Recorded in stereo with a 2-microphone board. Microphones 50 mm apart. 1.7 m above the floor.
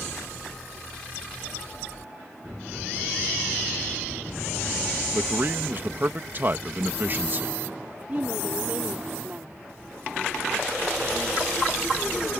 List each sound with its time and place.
5.1 s a man speaking: 40° right (ahead or behind)
8.1 s a woman speaking: 35° right (ahead or behind)